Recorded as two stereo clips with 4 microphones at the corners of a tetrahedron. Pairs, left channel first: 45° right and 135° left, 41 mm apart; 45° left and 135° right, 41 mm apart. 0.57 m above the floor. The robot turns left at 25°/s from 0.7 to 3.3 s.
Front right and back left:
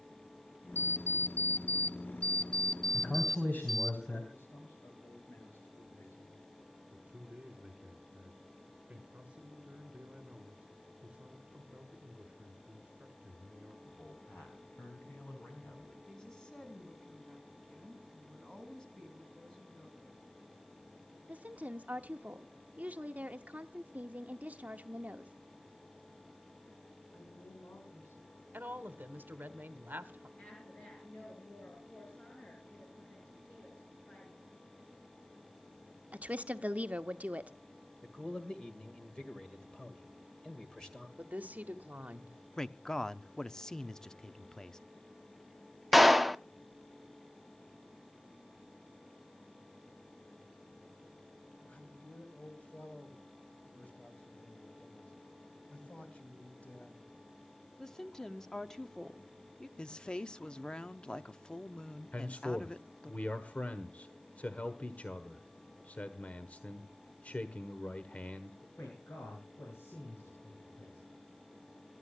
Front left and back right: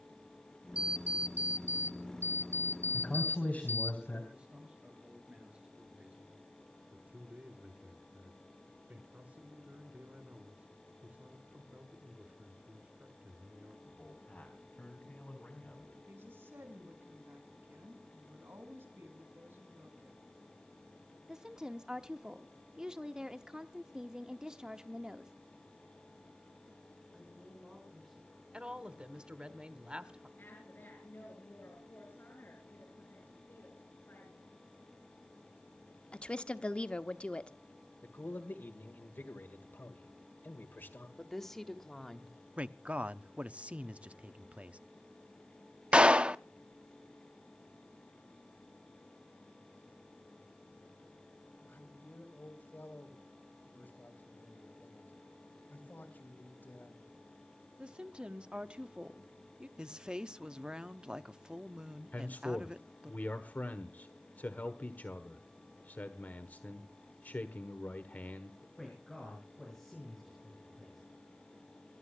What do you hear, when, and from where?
0.8 s an alarm clock: 75° right, 1.0 m; by 3.9 s 135° right, 1.0 m
2.9 s a man speaking: 5° left, 4.5 m; by 4.2 s 5° right, 4.5 m
4.3 s a man speaking: 70° right, 9 m
6.9 s a man speaking: 175° right, 2.5 m
13.9 s a man speaking: 10° right, 5 m
16.1 s a woman speaking: 120° right, 5.5 m
21.3 s a woman speaking: 160° left, 0.9 m
27.1 s a woman speaking: 50° right, 6.5 m
28.5 s a woman speaking: 160° left, 1.5 m
30.4 s a woman speaking: 10° left, 7.5 m
36.1 s a woman speaking: 100° left, 1.0 m
38.0 s a man speaking: 25° left, 2 m
41.2 s a woman speaking: 125° left, 1.4 m
42.6 s a man speaking: 115° right, 0.7 m
45.9 s a clap: 145° right, 0.6 m
51.6 s a man speaking: 10° left, 4 m
57.8 s a woman speaking: 110° right, 1.1 m
59.8 s a woman speaking: 90° right, 0.7 m
62.1 s a man speaking: 5° left, 1.4 m
68.8 s a man speaking: 35° right, 7.5 m